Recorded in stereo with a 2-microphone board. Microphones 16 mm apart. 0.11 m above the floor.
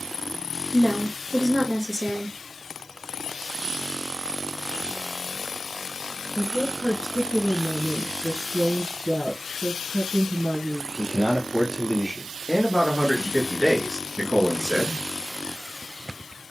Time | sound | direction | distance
0.7 | a woman speaking | 20° right (ahead or behind) | 1.4 m
6.3 | a woman speaking | 5° left (ahead or behind) | 1.6 m
11.0 | a man speaking | 40° left (ahead or behind) | 1.8 m
12.5 | a man speaking | 20° right (ahead or behind) | 1.2 m